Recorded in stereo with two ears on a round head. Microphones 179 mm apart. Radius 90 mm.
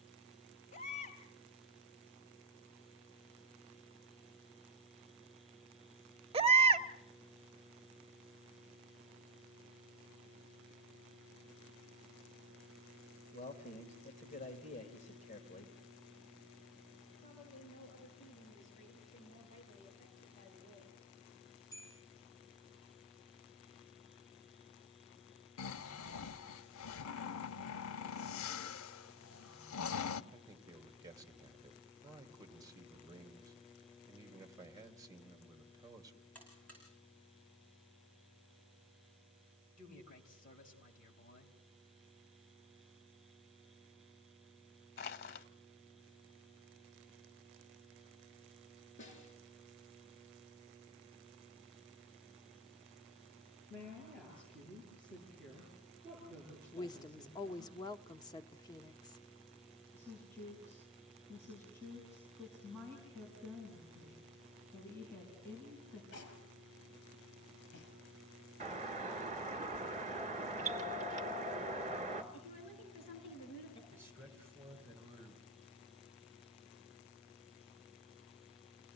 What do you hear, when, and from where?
0.7 s a baby crying: 35° left (ahead or behind), 4 m
6.3 s a baby crying: 30° right (ahead or behind), 0.9 m
13.3 s a man speaking: 40° left (ahead or behind), 2.5 m
17.2 s a woman speaking: 35° left (ahead or behind), 8.5 m
21.7 s a bell: 20° left (ahead or behind), 3.5 m
25.6 s snoring: 80° left, 0.7 m
30.3 s a man speaking: 20° right (ahead or behind), 2.5 m
36.4 s a buzzer: 10° left (ahead or behind), 9 m
39.8 s a man speaking: 45° left (ahead or behind), 4.5 m
45.0 s crushing: 50° left (ahead or behind), 0.9 m
49.0 s a snare drum: 40° left (ahead or behind), 7 m
53.7 s a woman speaking: 5° left (ahead or behind), 8 m
56.7 s a woman speaking: 20° left (ahead or behind), 0.7 m
59.9 s a woman speaking: 15° left (ahead or behind), 6.5 m
66.1 s cutlery clinking: 65° left (ahead or behind), 6 m
68.6 s a doorbell: 35° right (ahead or behind), 2 m
72.3 s a woman speaking: 30° left (ahead or behind), 7 m
73.9 s a man speaking: 15° right (ahead or behind), 5.5 m